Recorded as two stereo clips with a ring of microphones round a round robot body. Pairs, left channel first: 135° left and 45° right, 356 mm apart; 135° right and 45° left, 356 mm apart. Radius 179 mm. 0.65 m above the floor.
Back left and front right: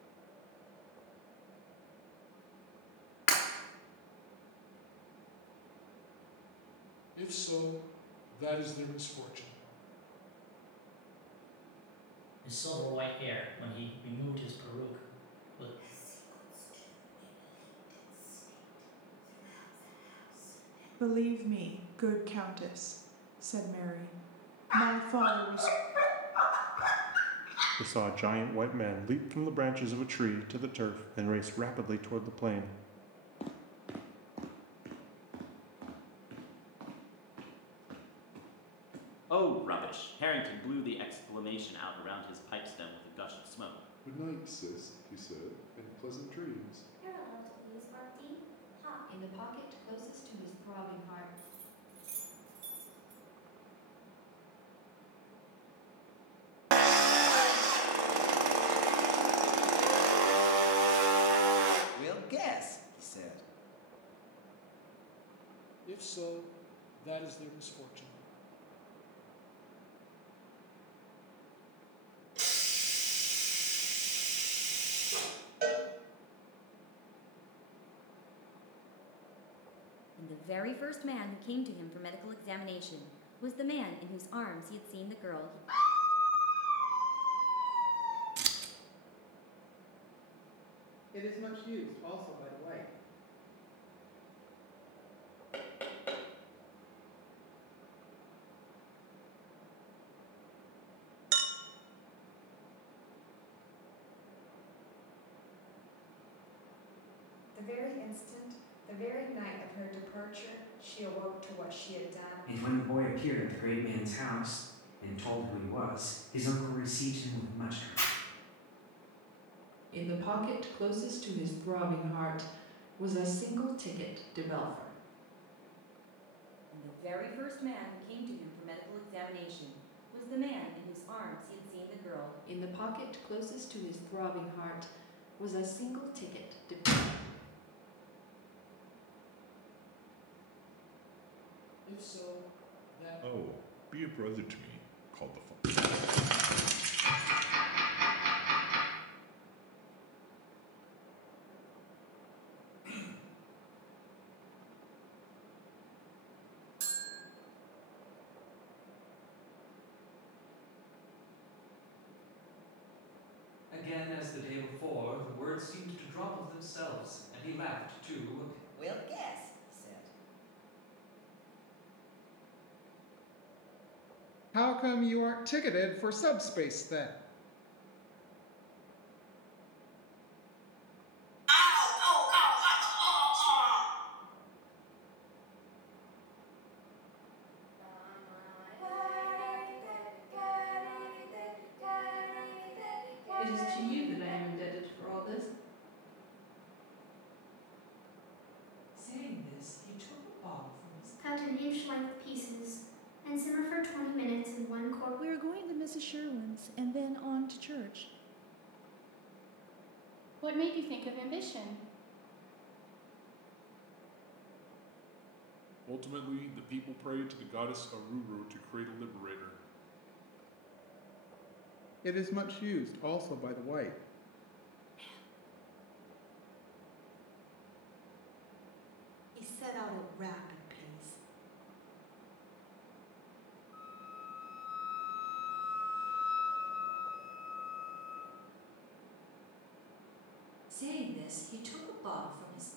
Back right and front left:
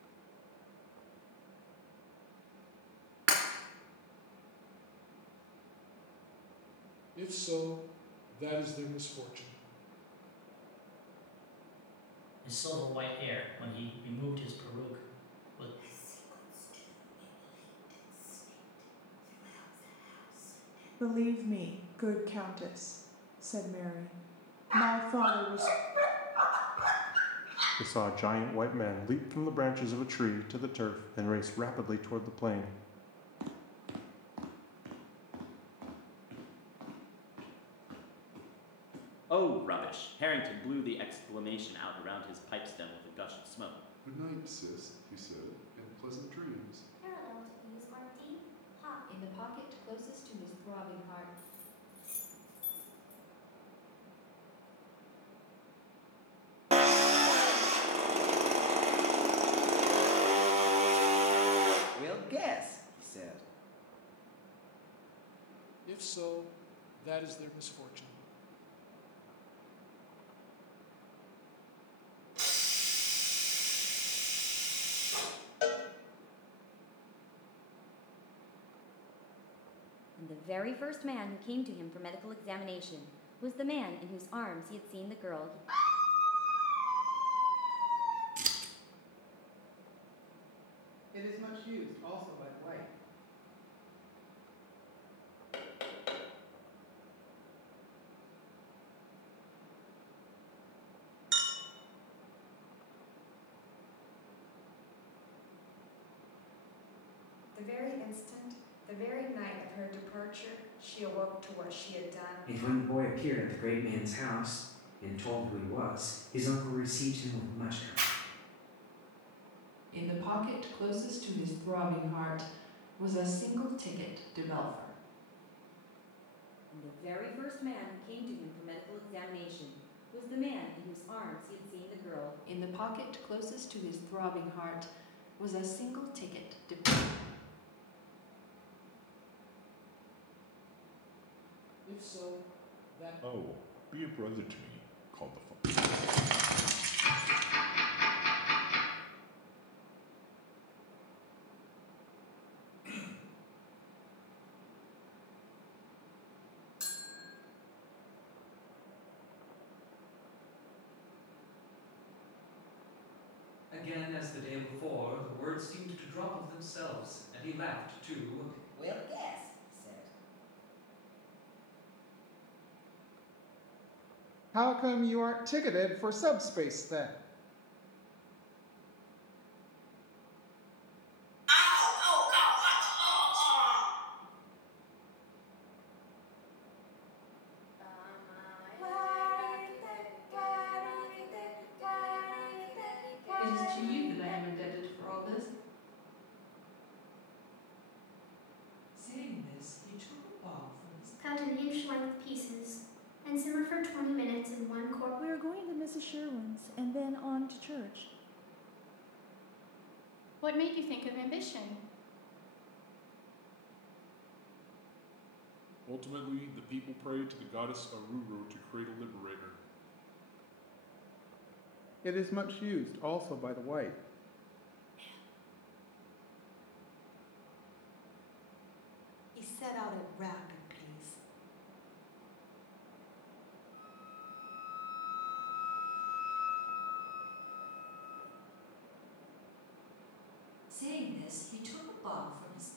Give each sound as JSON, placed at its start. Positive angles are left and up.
{"t": 3.3, "sound": "breaking glass", "azimuth_deg": 105, "distance_m": 3.0}
{"t": 7.2, "sound": "a man speaking", "azimuth_deg": 110, "distance_m": 1.7}
{"t": 12.4, "sound": "a man speaking", "azimuth_deg": -165, "distance_m": 4.0}
{"t": 15.8, "sound": "whispering", "azimuth_deg": -165, "distance_m": 1.4}
{"t": 21.0, "sound": "a woman speaking", "azimuth_deg": -35, "distance_m": 0.8}
{"t": 24.7, "sound": "a squeak", "azimuth_deg": 120, "distance_m": 1.7}
{"t": 27.8, "sound": "a man speaking", "azimuth_deg": -75, "distance_m": 0.5}
{"t": 33.4, "sound": "footsteps", "azimuth_deg": 70, "distance_m": 0.8}
{"t": 39.3, "sound": "a man speaking", "azimuth_deg": 170, "distance_m": 0.8}
{"t": 44.0, "sound": "a man speaking", "azimuth_deg": 70, "distance_m": 1.3}
{"t": 47.0, "sound": "a woman speaking", "azimuth_deg": -110, "distance_m": 4.0}
{"t": 49.1, "sound": "a woman speaking", "azimuth_deg": 150, "distance_m": 3.0}
{"t": 51.4, "sound": "keys jangling", "azimuth_deg": -60, "distance_m": 5.0}
{"t": 56.7, "sound": "a drill", "azimuth_deg": -25, "distance_m": 0.6}
{"t": 62.0, "sound": "a man speaking", "azimuth_deg": 130, "distance_m": 1.0}
{"t": 65.9, "sound": "a man speaking", "azimuth_deg": -155, "distance_m": 0.9}
{"t": 72.3, "sound": "a hiss", "azimuth_deg": 15, "distance_m": 5.0}
{"t": 75.6, "sound": "a cowbell", "azimuth_deg": -110, "distance_m": 2.0}
{"t": 80.2, "sound": "a woman speaking", "azimuth_deg": 140, "distance_m": 0.6}
{"t": 85.7, "sound": "a scream", "azimuth_deg": 135, "distance_m": 4.0}
{"t": 88.4, "sound": "scissors", "azimuth_deg": -5, "distance_m": 0.6}
{"t": 91.1, "sound": "a woman speaking", "azimuth_deg": 70, "distance_m": 1.7}
{"t": 95.5, "sound": "knocking", "azimuth_deg": -140, "distance_m": 2.5}
{"t": 101.3, "sound": "a clink", "azimuth_deg": -15, "distance_m": 0.7}
{"t": 107.5, "sound": "a woman speaking", "azimuth_deg": -155, "distance_m": 3.0}
{"t": 112.5, "sound": "a man speaking", "azimuth_deg": 155, "distance_m": 1.8}
{"t": 118.0, "sound": "a zipper", "azimuth_deg": 55, "distance_m": 2.5}
{"t": 119.9, "sound": "a woman speaking", "azimuth_deg": 10, "distance_m": 2.0}
{"t": 126.7, "sound": "a woman speaking", "azimuth_deg": -70, "distance_m": 1.3}
{"t": 132.5, "sound": "a woman speaking", "azimuth_deg": -170, "distance_m": 1.8}
{"t": 136.8, "sound": "a door slam", "azimuth_deg": -175, "distance_m": 4.0}
{"t": 141.8, "sound": "a man speaking", "azimuth_deg": 125, "distance_m": 1.4}
{"t": 143.2, "sound": "a man speaking", "azimuth_deg": -20, "distance_m": 0.6}
{"t": 145.6, "sound": "crumpling", "azimuth_deg": 10, "distance_m": 0.7}
{"t": 147.0, "sound": "ticking", "azimuth_deg": -65, "distance_m": 3.5}
{"t": 152.8, "sound": "throat clearing", "azimuth_deg": 160, "distance_m": 3.0}
{"t": 156.8, "sound": "a bell", "azimuth_deg": -45, "distance_m": 3.5}
{"t": 163.7, "sound": "a man speaking", "azimuth_deg": 170, "distance_m": 3.5}
{"t": 168.8, "sound": "a man speaking", "azimuth_deg": -35, "distance_m": 2.5}
{"t": 174.5, "sound": "a woman speaking", "azimuth_deg": 115, "distance_m": 0.5}
{"t": 181.5, "sound": "a shout", "azimuth_deg": 0, "distance_m": 4.5}
{"t": 187.8, "sound": "singing", "azimuth_deg": -115, "distance_m": 1.0}
{"t": 193.4, "sound": "a woman speaking", "azimuth_deg": -160, "distance_m": 5.0}
{"t": 198.9, "sound": "a woman speaking", "azimuth_deg": 170, "distance_m": 4.5}
{"t": 201.2, "sound": "a woman speaking", "azimuth_deg": 180, "distance_m": 3.5}
{"t": 205.2, "sound": "a woman speaking", "azimuth_deg": -30, "distance_m": 0.5}
{"t": 210.4, "sound": "a woman speaking", "azimuth_deg": -120, "distance_m": 1.4}
{"t": 215.9, "sound": "a man speaking", "azimuth_deg": 0, "distance_m": 0.7}
{"t": 222.0, "sound": "a woman speaking", "azimuth_deg": 145, "distance_m": 0.5}
{"t": 225.0, "sound": "whispering", "azimuth_deg": 50, "distance_m": 0.6}
{"t": 229.3, "sound": "a woman speaking", "azimuth_deg": -100, "distance_m": 1.7}
{"t": 233.7, "sound": "a flute", "azimuth_deg": 105, "distance_m": 0.8}
{"t": 240.7, "sound": "a woman speaking", "azimuth_deg": 5, "distance_m": 5.0}